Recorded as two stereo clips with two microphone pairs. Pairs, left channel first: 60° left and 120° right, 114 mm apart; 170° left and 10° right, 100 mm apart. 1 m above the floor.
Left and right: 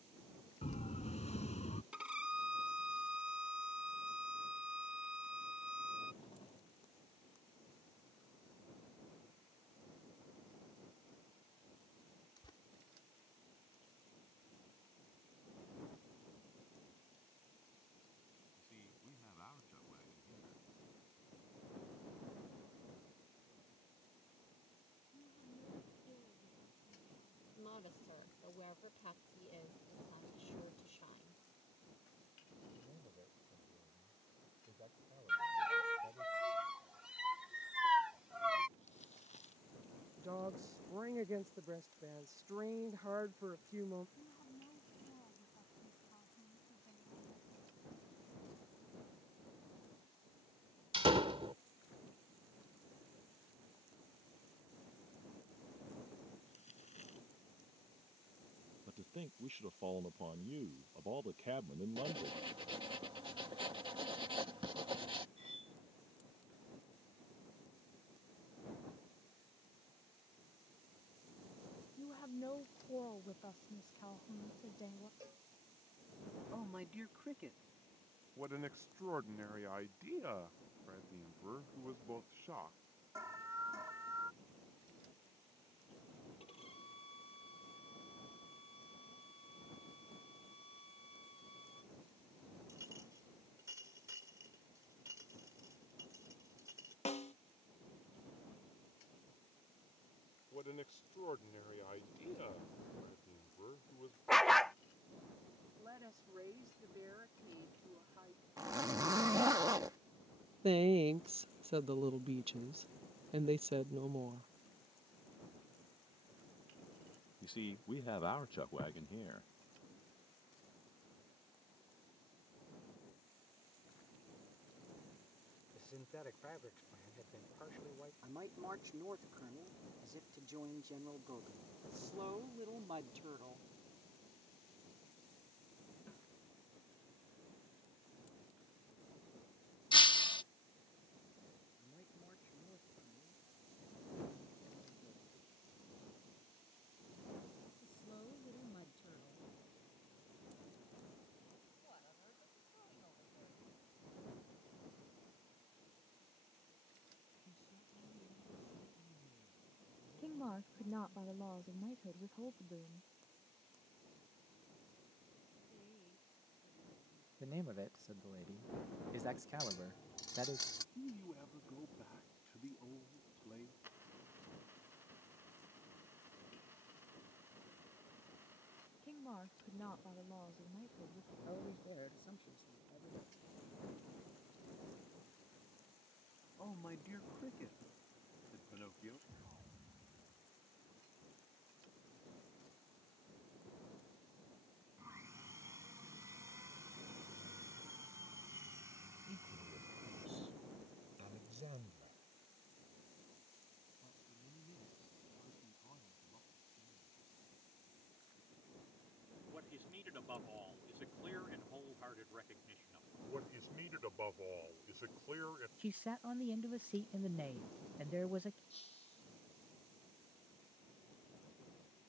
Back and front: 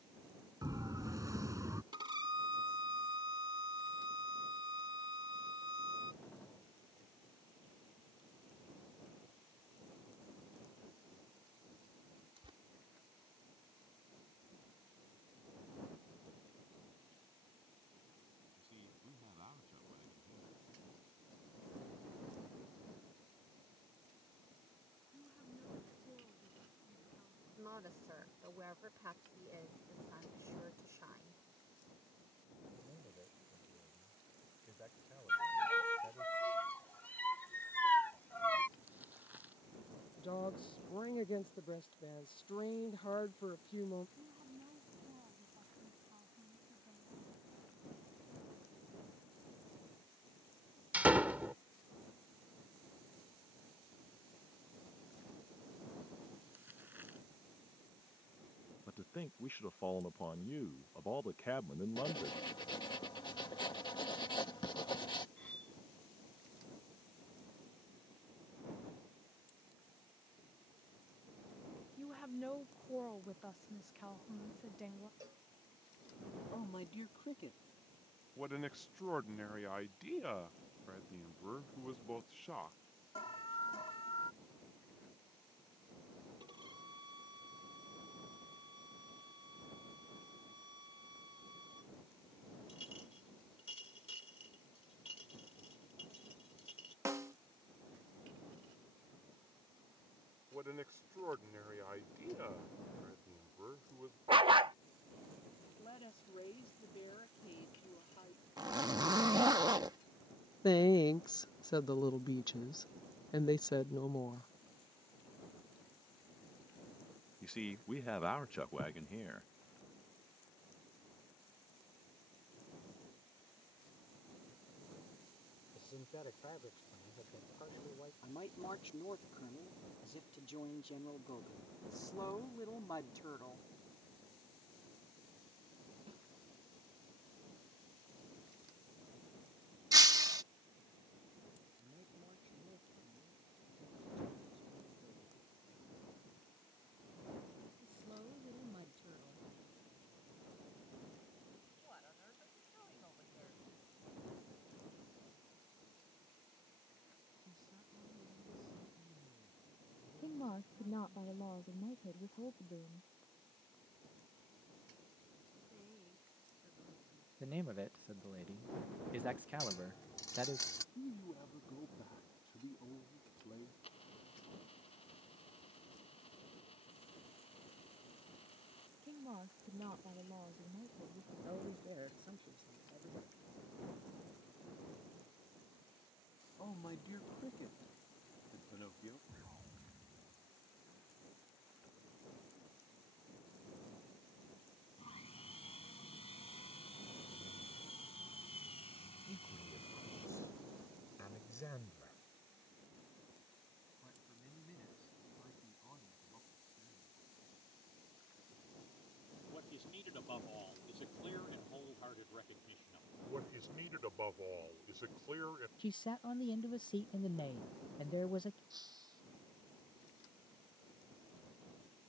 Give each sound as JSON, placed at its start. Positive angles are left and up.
{"t": 0.6, "sound": "a siren", "azimuth_deg": 45}
{"t": 1.9, "sound": "a violin", "azimuth_deg": -40}
{"t": 6.2, "sound": "a gunshot", "azimuth_deg": 100}
{"t": 12.4, "sound": "tearing paper", "azimuth_deg": 15}
{"t": 18.6, "sound": "a man speaking", "azimuth_deg": -15}
{"t": 25.1, "sound": "a woman speaking", "azimuth_deg": 80}
{"t": 27.6, "sound": "a woman speaking", "azimuth_deg": 50}
{"t": 32.8, "sound": "a man speaking", "azimuth_deg": -85}
{"t": 35.3, "sound": "a violin", "azimuth_deg": 165}
{"t": 38.8, "sound": "crumpling", "azimuth_deg": 65}
{"t": 40.2, "sound": "a woman speaking", "azimuth_deg": 180}
{"t": 44.2, "sound": "a woman speaking", "azimuth_deg": 15}
{"t": 50.9, "sound": "a door slam", "azimuth_deg": -85}
{"t": 56.5, "sound": "crumpling", "azimuth_deg": 60}
{"t": 58.9, "sound": "a man speaking", "azimuth_deg": -120}
{"t": 62.0, "sound": "writing", "azimuth_deg": -155}
{"t": 65.4, "sound": "cutlery clinking", "azimuth_deg": -115}
{"t": 72.0, "sound": "a woman speaking", "azimuth_deg": 85}
{"t": 75.2, "sound": "a cowbell", "azimuth_deg": -60}
{"t": 76.5, "sound": "a man speaking", "azimuth_deg": 160}
{"t": 78.4, "sound": "a man speaking", "azimuth_deg": -110}
{"t": 83.2, "sound": "an alarm", "azimuth_deg": 180}
{"t": 86.4, "sound": "a violin", "azimuth_deg": 30}
{"t": 92.7, "sound": "a clink", "azimuth_deg": 180}
{"t": 97.0, "sound": "a snare drum", "azimuth_deg": 50}
{"t": 100.5, "sound": "a man speaking", "azimuth_deg": 55}
{"t": 104.3, "sound": "a dog barking", "azimuth_deg": -20}
{"t": 105.8, "sound": "a woman speaking", "azimuth_deg": -175}
{"t": 108.6, "sound": "a zipper", "azimuth_deg": -60}
{"t": 110.6, "sound": "a woman speaking", "azimuth_deg": -150}
{"t": 117.4, "sound": "a man speaking", "azimuth_deg": 90}
{"t": 118.8, "sound": "a thud", "azimuth_deg": -10}
{"t": 125.8, "sound": "a man speaking", "azimuth_deg": 140}
{"t": 128.2, "sound": "a man speaking", "azimuth_deg": -175}
{"t": 131.9, "sound": "a woman speaking", "azimuth_deg": -140}
{"t": 136.1, "sound": "a snare drum", "azimuth_deg": -10}
{"t": 139.9, "sound": "breaking glass", "azimuth_deg": 35}
{"t": 141.8, "sound": "a man speaking", "azimuth_deg": -10}
{"t": 147.8, "sound": "a woman speaking", "azimuth_deg": 20}
{"t": 151.8, "sound": "a woman speaking", "azimuth_deg": 95}
{"t": 157.4, "sound": "a man speaking", "azimuth_deg": 40}
{"t": 160.2, "sound": "a woman speaking", "azimuth_deg": 150}
{"t": 165.7, "sound": "a woman speaking", "azimuth_deg": 60}
{"t": 167.4, "sound": "a man speaking", "azimuth_deg": -75}
{"t": 169.6, "sound": "a clink", "azimuth_deg": 115}
{"t": 170.9, "sound": "a man speaking", "azimuth_deg": 140}
{"t": 173.8, "sound": "a dropped coin", "azimuth_deg": 170}
{"t": 179.0, "sound": "a woman speaking", "azimuth_deg": -15}
{"t": 181.4, "sound": "a man speaking", "azimuth_deg": 25}
{"t": 186.6, "sound": "a man speaking", "azimuth_deg": 130}
{"t": 189.3, "sound": "an explosion", "azimuth_deg": -75}
{"t": 195.0, "sound": "sawing", "azimuth_deg": 175}
{"t": 199.3, "sound": "a man speaking", "azimuth_deg": -130}
{"t": 204.0, "sound": "a man speaking", "azimuth_deg": 95}
{"t": 209.5, "sound": "a man speaking", "azimuth_deg": 170}
{"t": 213.3, "sound": "a man speaking", "azimuth_deg": -60}
{"t": 215.8, "sound": "a man speaking", "azimuth_deg": 165}
{"t": 218.7, "sound": "breaking glass", "azimuth_deg": 40}